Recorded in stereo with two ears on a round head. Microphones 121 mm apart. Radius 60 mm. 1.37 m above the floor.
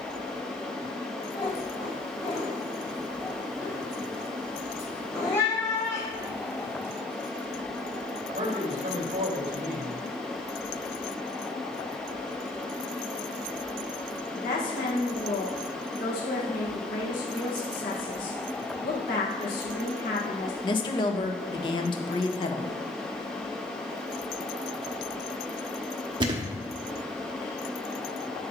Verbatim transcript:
That's when the world, those who have made the greatest real successes, look back with serene happiness. Mister Milberg began to breathe heavily.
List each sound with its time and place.
1.3 s a cat meowing: 35° left (ahead or behind), 3.5 m; by 6.7 s 20° left (ahead or behind), 6.5 m
8.3 s a man speaking: 50° right (ahead or behind), 3.5 m
14.3 s a woman speaking: 75° left (ahead or behind), 1.4 m
20.6 s a woman speaking: 35° left (ahead or behind), 1.1 m
26.2 s a thud: 35° right (ahead or behind), 1.0 m